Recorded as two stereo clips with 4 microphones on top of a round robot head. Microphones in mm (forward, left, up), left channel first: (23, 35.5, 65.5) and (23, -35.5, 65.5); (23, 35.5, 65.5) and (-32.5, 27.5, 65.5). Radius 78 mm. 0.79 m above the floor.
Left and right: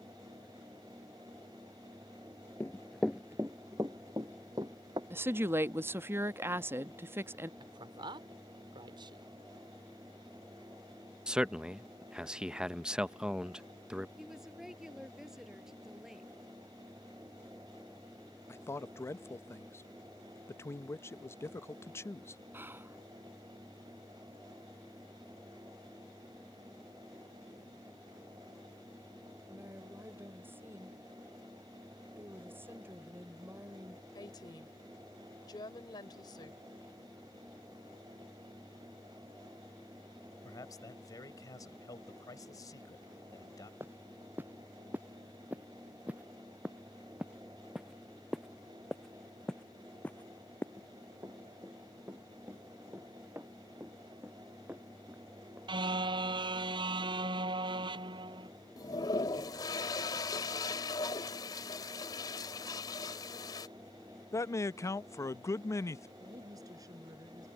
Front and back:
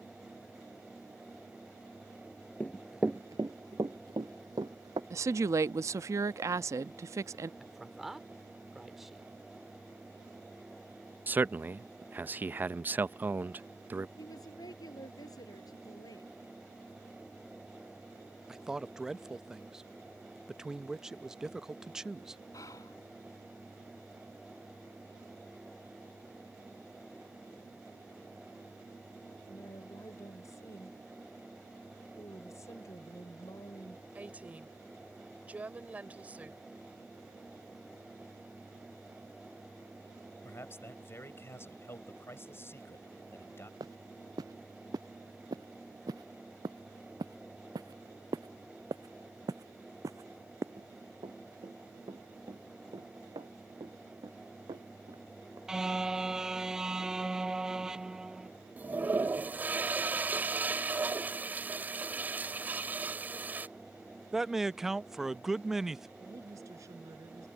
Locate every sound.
2.6 s running footsteps: 50° left; by 5.0 s 140° right
5.1 s a woman speaking: 145° right
7.6 s a man speaking: 85° right
11.3 s a man speaking: 160° right
14.2 s a woman speaking: 5° right
18.5 s a man speaking: 110° left
22.5 s whispering: 30° right
29.5 s a woman speaking: 30° right
34.1 s a woman speaking: 125° left
40.4 s a man speaking: 55° left
43.8 s footsteps: 155° right; by 50.7 s 155° left
50.8 s running footsteps: 150° right; by 55.6 s 165° right
55.7 s a car horn: 90° right
58.8 s a toilet flushing: 125° left
64.3 s a man speaking: 105° left
66.2 s a woman speaking: 135° right